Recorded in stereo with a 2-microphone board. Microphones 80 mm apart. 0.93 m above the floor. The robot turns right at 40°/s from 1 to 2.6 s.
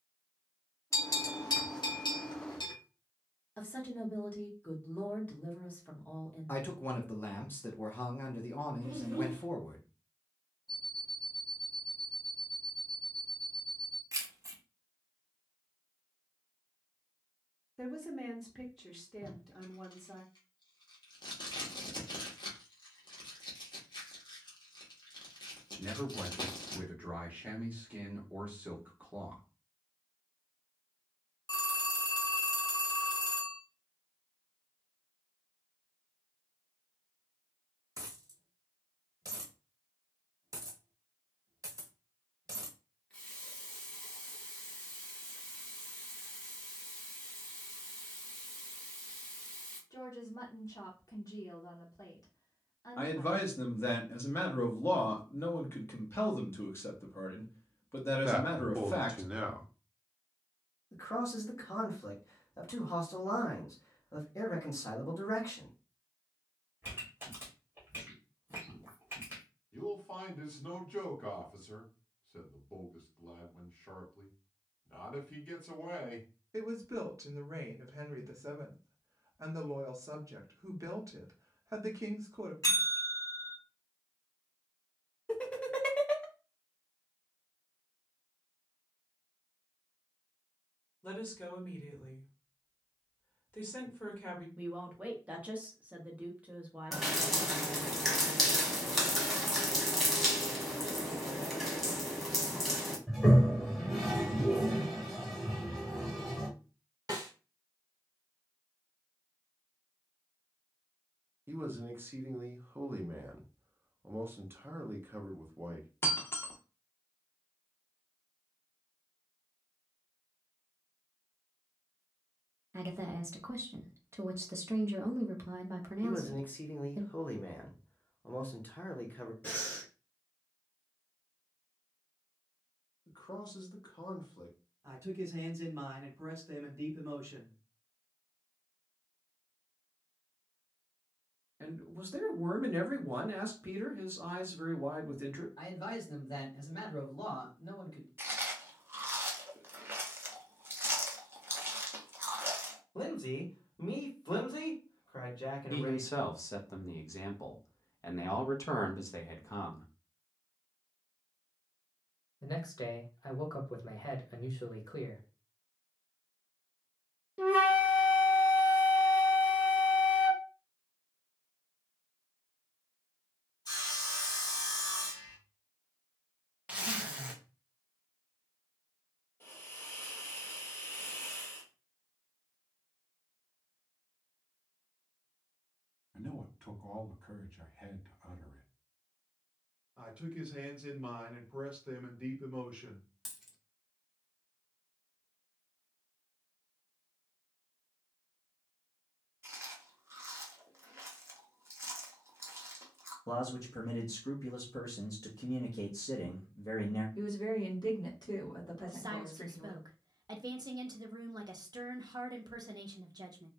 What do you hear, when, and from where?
0.9 s a bell: 40° left (ahead or behind), 0.7 m; by 2.8 s 75° left (ahead or behind), 0.7 m
3.6 s a woman speaking: 20° left (ahead or behind), 1.0 m
6.5 s a man speaking: 25° left (ahead or behind), 0.6 m
8.8 s a child speaking: 70° right (ahead or behind), 0.8 m
10.7 s an alarm clock: 65° left (ahead or behind), 1.0 m
14.1 s keys jangling: 45° right (ahead or behind), 0.5 m
17.8 s a woman speaking: centre (ahead or behind), 0.6 m
19.2 s tape being pulled: 80° left, 0.8 m
25.8 s a man speaking: 20° right (ahead or behind), 0.9 m
31.5 s a phone ringing: 80° left, 1.2 m
38.0 s a dropped coin: 50° right (ahead or behind), 0.9 m
43.1 s a running tap: 10° left (ahead or behind), 0.8 m
49.9 s a woman speaking: 50° left (ahead or behind), 0.7 m
53.0 s a man speaking: 30° left (ahead or behind), 0.8 m
58.2 s a man speaking: 10° right (ahead or behind), 0.6 m
60.9 s a man speaking: 40° left (ahead or behind), 0.9 m
66.8 s a pop: 30° right (ahead or behind), 1.2 m
69.7 s a man speaking: 15° left (ahead or behind), 1.1 m
76.5 s a woman speaking: 45° right (ahead or behind), 0.8 m
82.6 s a bell: 45° left (ahead or behind), 0.9 m
85.3 s laughter: 15° left (ahead or behind), 0.6 m
91.0 s a woman speaking: 25° left (ahead or behind), 1.2 m
94.6 s a woman speaking: 20° right (ahead or behind), 0.7 m
96.9 s dripping: centre (ahead or behind), 0.9 m
103.1 s a toilet flushing: centre (ahead or behind), 0.8 m
107.1 s a snare drum: 55° right (ahead or behind), 1.3 m
111.5 s a man speaking: 30° right (ahead or behind), 0.5 m
116.0 s breaking glass: 30° left (ahead or behind), 0.5 m
122.7 s a woman speaking: 35° right (ahead or behind), 0.6 m
126.0 s a man speaking: 25° left (ahead or behind), 0.6 m
129.4 s breathing: 20° left (ahead or behind), 0.9 m
133.1 s a man speaking: 65° left (ahead or behind), 0.7 m
134.8 s a man speaking: 35° right (ahead or behind), 1.1 m
141.6 s a man speaking: 30° right (ahead or behind), 0.7 m
145.6 s a man speaking: 70° left (ahead or behind), 1.2 m
148.2 s chewing: 30° right (ahead or behind), 0.6 m
152.9 s a man speaking: 70° left (ahead or behind), 1.1 m
155.7 s a man speaking: 40° left (ahead or behind), 0.6 m
162.4 s a man speaking: 60° left (ahead or behind), 0.8 m
167.4 s a flute: 20° right (ahead or behind), 0.5 m
173.7 s sawing: 60° left (ahead or behind), 1.3 m
176.7 s a zipper: 15° right (ahead or behind), 0.6 m
179.4 s a hiss: 30° left (ahead or behind), 0.9 m
186.1 s a man speaking: 5° right (ahead or behind), 1.1 m
190.0 s a man speaking: 15° right (ahead or behind), 0.8 m
193.2 s a dropped coin: 5° right (ahead or behind), 0.5 m
199.4 s chewing: 35° right (ahead or behind), 0.6 m
203.3 s a man speaking: 45° left (ahead or behind), 0.7 m
207.2 s a woman speaking: 70° left (ahead or behind), 1.1 m
208.8 s a woman speaking: 60° right (ahead or behind), 0.5 m